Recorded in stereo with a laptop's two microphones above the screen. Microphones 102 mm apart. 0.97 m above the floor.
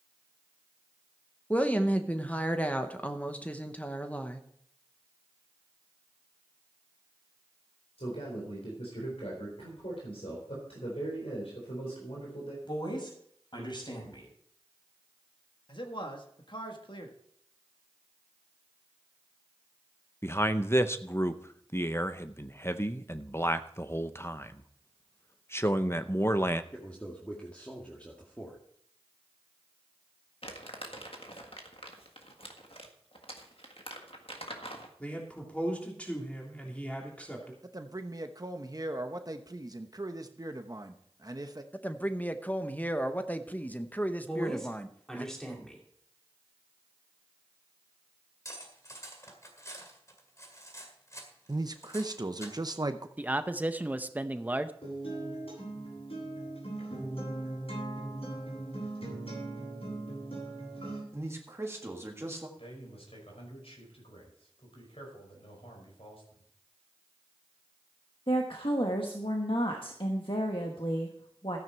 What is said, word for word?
William had been hired out almost his entire life. So gallantly did Mister Hoopdriver comport himself up to the very edge of the most wonderful day. Boys, understand me. As it was, the cars cleared. Behind this group, the air had been heavy and black the whole time, showing that more land... It was those wicked soldiers at the fort. They had proposed it to him, and he had accepted. Let them bring me a comb here, or what they please, and curry this beard of mine. And if they... Let them bring me a comb here, or what they please, and curry this Boys, beard of mine. Understand me. And these crystals are just like... The opposition was spending large... And these crystals are just like... Today you must take a hundred sheep to graze, but be careful that no harm befalls them. Their colors were not invariably what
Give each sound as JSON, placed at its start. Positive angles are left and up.
{"t": 1.5, "sound": "a woman speaking", "side_deg": 15, "distance_m": 1.0}
{"t": 8.0, "sound": "a man speaking", "side_deg": 80, "distance_m": 4.0}
{"t": 12.7, "sound": "a woman speaking", "side_deg": 50, "distance_m": 6.0}
{"t": 15.7, "sound": "a man speaking", "side_deg": 55, "distance_m": 1.5}
{"t": 20.2, "sound": "a man speaking", "side_deg": 25, "distance_m": 0.6}
{"t": 26.7, "sound": "a man speaking", "side_deg": 15, "distance_m": 2.0}
{"t": 30.4, "sound": "crumpling", "side_deg": 70, "distance_m": 1.6}
{"t": 35.0, "sound": "a man speaking", "side_deg": 15, "distance_m": 3.0}
{"t": 37.6, "sound": "a man speaking", "side_deg": -40, "distance_m": 0.9}
{"t": 41.7, "sound": "a man speaking", "side_deg": 15, "distance_m": 0.7}
{"t": 44.2, "sound": "a woman speaking", "side_deg": 5, "distance_m": 2.5}
{"t": 48.5, "sound": "cutlery clinking", "side_deg": 30, "distance_m": 1.9}
{"t": 51.5, "sound": "a man speaking", "side_deg": -40, "distance_m": 0.7}
{"t": 53.2, "sound": "a man speaking", "side_deg": -15, "distance_m": 0.6}
{"t": 54.8, "sound": "a guitar", "side_deg": 75, "distance_m": 8.5}
{"t": 61.1, "sound": "a man speaking", "side_deg": -25, "distance_m": 1.6}
{"t": 62.6, "sound": "a man speaking", "side_deg": 75, "distance_m": 5.5}
{"t": 68.3, "sound": "a woman speaking", "side_deg": 60, "distance_m": 1.2}